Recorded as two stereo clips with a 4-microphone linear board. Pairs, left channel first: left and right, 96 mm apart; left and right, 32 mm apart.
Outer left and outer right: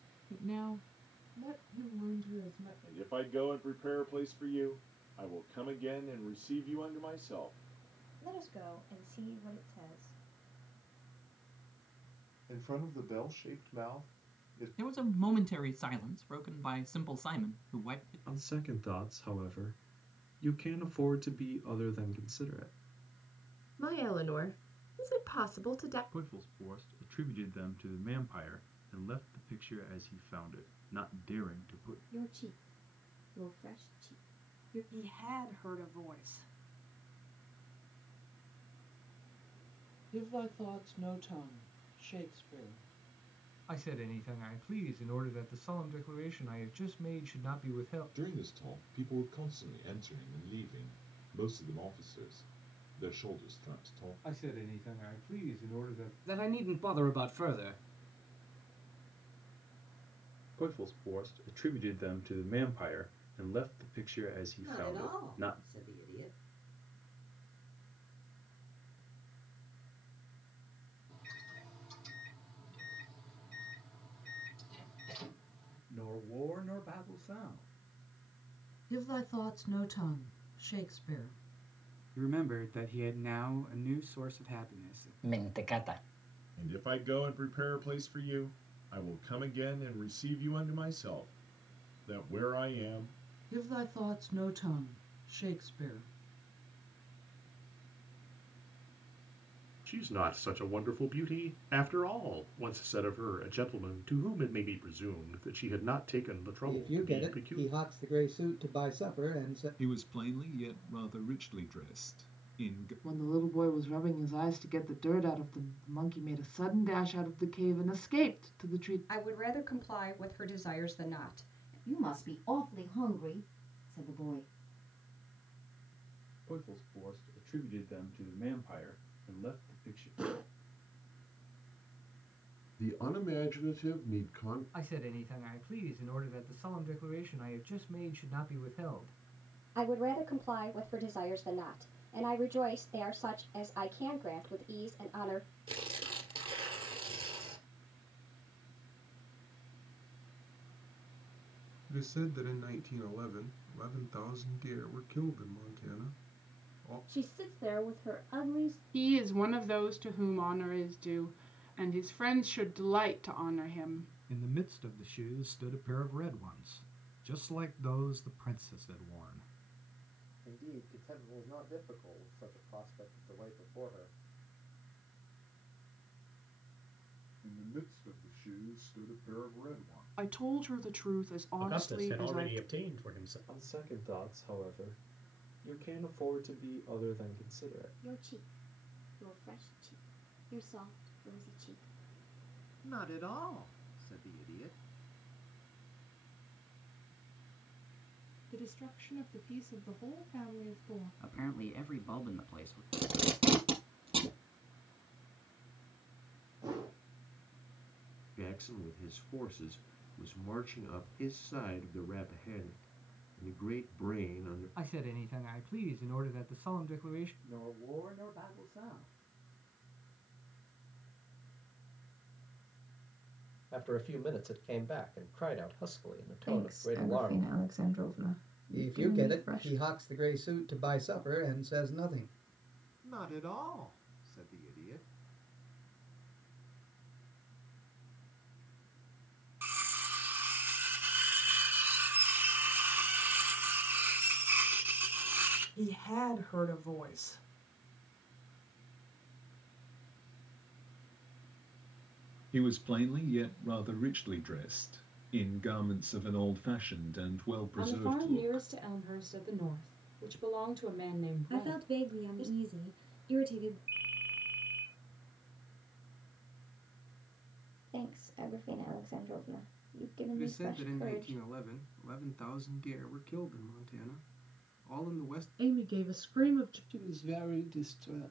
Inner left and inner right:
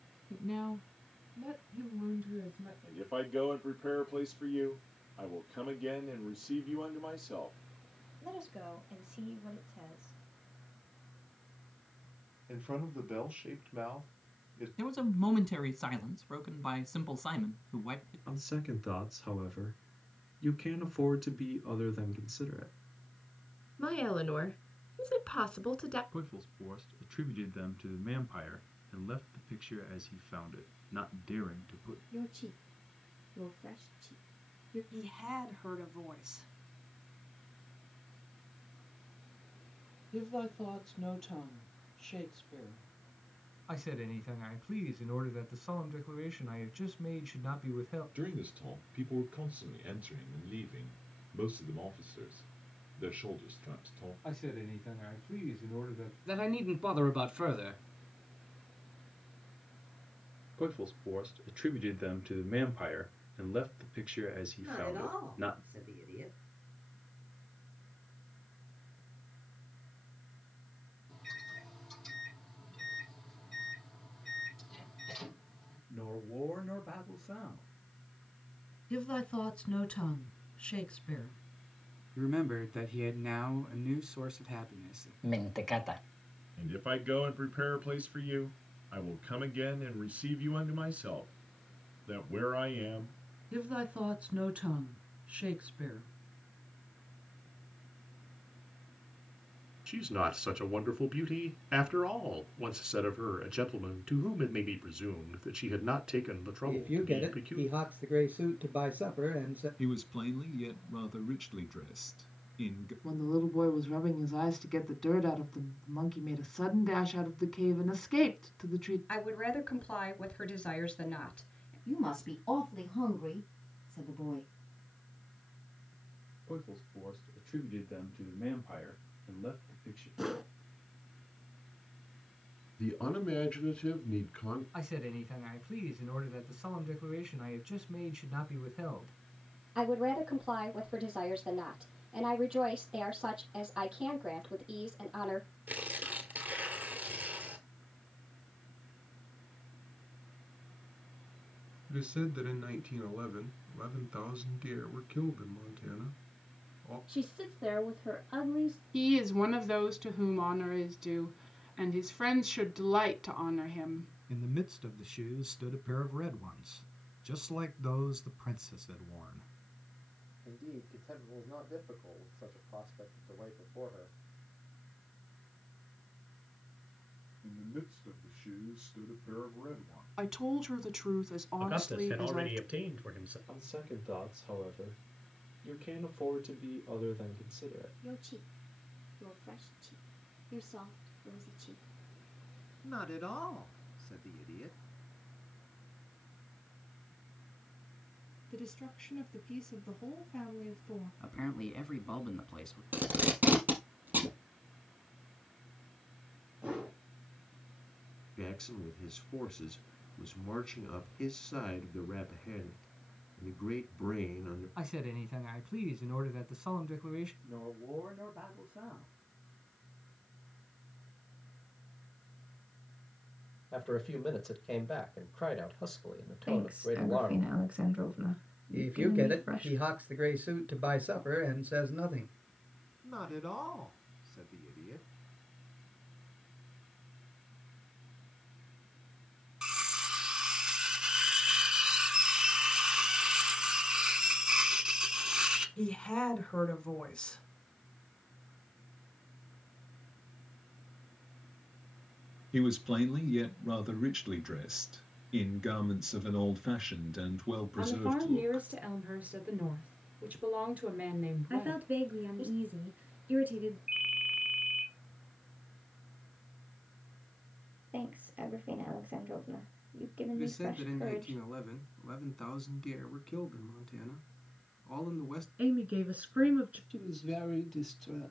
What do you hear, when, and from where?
0.3 s a woman speaking: centre (ahead or behind), 1.2 m; by 2.7 s 60° right (ahead or behind), 2 m
2.8 s a man speaking: 15° right (ahead or behind), 4 m
8.2 s a woman speaking: 25° right (ahead or behind), 4 m
12.5 s a man speaking: 40° right (ahead or behind), 3.5 m
14.8 s a man speaking: 5° left (ahead or behind), 1.1 m
18.3 s a man speaking: 5° right (ahead or behind), 2 m
23.8 s a woman speaking: 35° left (ahead or behind), 1.5 m
26.1 s a man speaking: 20° right (ahead or behind), 1.2 m
32.1 s a woman speaking: 15° right (ahead or behind), 3.5 m
34.9 s a woman speaking: 20° right (ahead or behind), 1.1 m
40.1 s a woman speaking: 10° left (ahead or behind), 4.5 m
43.7 s a man speaking: 5° right (ahead or behind), 1.0 m
48.1 s a man speaking: 50° right (ahead or behind), 2.5 m
54.2 s a man speaking: centre (ahead or behind), 3 m
56.3 s a man speaking: 35° right (ahead or behind), 1.2 m
60.6 s a man speaking: 35° right (ahead or behind), 2.5 m
64.6 s a man speaking: 65° right (ahead or behind), 3 m
71.1 s a microwave: 5° left (ahead or behind), 4 m
75.9 s a man speaking: 5° right (ahead or behind), 3 m
78.9 s a woman speaking: 40° left (ahead or behind), 1.5 m
82.2 s a man speaking: 20° right (ahead or behind), 1.2 m
85.2 s a man speaking: 5° left (ahead or behind), 1.2 m
86.6 s a man speaking: 50° right (ahead or behind), 1.5 m
93.5 s a woman speaking: 40° right (ahead or behind), 1.6 m
99.9 s a man speaking: 25° right (ahead or behind), 1.6 m
106.7 s a man speaking: 60° right (ahead or behind), 3 m
109.8 s a man speaking: centre (ahead or behind), 1.3 m
113.0 s a woman speaking: 10° left (ahead or behind), 1.6 m
119.1 s a woman speaking: 35° left (ahead or behind), 1.8 m
121.9 s a woman speaking: 20° left (ahead or behind), 3 m
126.5 s a man speaking: 5° right (ahead or behind), 3 m
130.2 s a whoosh: 10° right (ahead or behind), 0.6 m
132.8 s a man speaking: 35° left (ahead or behind), 1.8 m
134.7 s a man speaking: 20° right (ahead or behind), 1.4 m
139.8 s a woman speaking: 25° right (ahead or behind), 5 m
145.7 s tearing paper: 70° right (ahead or behind), 1.5 m
151.9 s a man speaking: 40° right (ahead or behind), 1.4 m
157.1 s a woman speaking: 25° right (ahead or behind), 5.5 m
158.9 s a woman speaking: 15° right (ahead or behind), 1.3 m
164.3 s a man speaking: 15° right (ahead or behind), 1.1 m
170.4 s a man speaking: 30° right (ahead or behind), 5.5 m
177.4 s a man speaking: 30° right (ahead or behind), 4 m
180.2 s a woman speaking: 15° right (ahead or behind), 1.1 m
181.6 s a man speaking: 50° right (ahead or behind), 1.8 m
183.5 s a man speaking: 30° right (ahead or behind), 5.5 m
188.0 s a woman speaking: 15° right (ahead or behind), 4.5 m
192.8 s a man speaking: 20° left (ahead or behind), 1.2 m
198.5 s a woman speaking: 20° left (ahead or behind), 3.5 m
201.2 s a man speaking: 20° left (ahead or behind), 1.2 m
202.9 s tape being pulled: 75° right (ahead or behind), 2.5 m
206.6 s a whoosh: 40° right (ahead or behind), 2.5 m
208.4 s a man speaking: 20° left (ahead or behind), 1.3 m
214.8 s a man speaking: 15° right (ahead or behind), 1.2 m
217.4 s a man speaking: 40° right (ahead or behind), 3.5 m
223.7 s a man speaking: 5° left (ahead or behind), 4.5 m
226.5 s a woman speaking: 45° right (ahead or behind), 2 m
228.7 s a man speaking: 60° right (ahead or behind), 2.0 m
233.0 s a man speaking: 5° right (ahead or behind), 1.1 m
239.6 s cutlery clinking: 25° right (ahead or behind), 1.0 m
245.8 s a woman speaking: 35° left (ahead or behind), 1.7 m
252.5 s a man speaking: 15° right (ahead or behind), 2.0 m
257.8 s a woman speaking: 55° right (ahead or behind), 2.5 m
261.5 s a woman speaking: 65° right (ahead or behind), 3 m
263.9 s a ringtone: 30° right (ahead or behind), 0.8 m
267.9 s a woman speaking: 60° right (ahead or behind), 3 m
270.4 s a man speaking: 15° left (ahead or behind), 1.4 m
275.6 s a woman speaking: 50° right (ahead or behind), 2 m
276.9 s a woman speaking: centre (ahead or behind), 3.5 m